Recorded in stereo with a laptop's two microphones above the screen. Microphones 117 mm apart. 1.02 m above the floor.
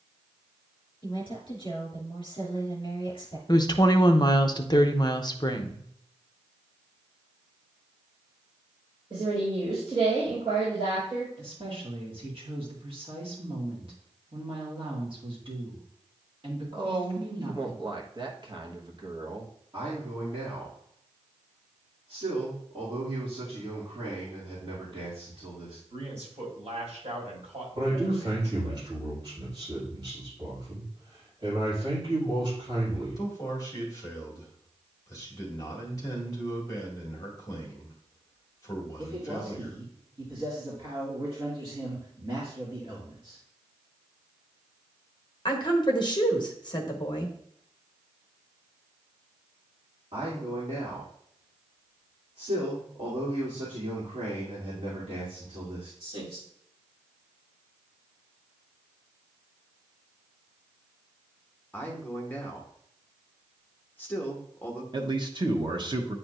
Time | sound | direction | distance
1.0 | a woman speaking | 45° left (ahead or behind) | 2.5 m
3.5 | a woman speaking | 35° left (ahead or behind) | 0.6 m
9.1 | a woman speaking | 40° right (ahead or behind) | 4 m
11.4 | a woman speaking | 50° right (ahead or behind) | 1.8 m
16.7 | a woman speaking | 40° right (ahead or behind) | 1.1 m
19.7 | a man speaking | 50° right (ahead or behind) | 2.5 m
25.9 | a man speaking | 65° right (ahead or behind) | 4 m
27.8 | a man speaking | 50° right (ahead or behind) | 4 m
33.2 | a man speaking | 30° left (ahead or behind) | 2 m
39.0 | a man speaking | 40° right (ahead or behind) | 1.9 m
45.5 | a woman speaking | 40° left (ahead or behind) | 1.1 m
50.1 | a man speaking | 70° right (ahead or behind) | 2.5 m
56.0 | a man speaking | 40° right (ahead or behind) | 2.5 m
61.7 | a man speaking | 15° left (ahead or behind) | 0.9 m
64.9 | a man speaking | 40° right (ahead or behind) | 1.0 m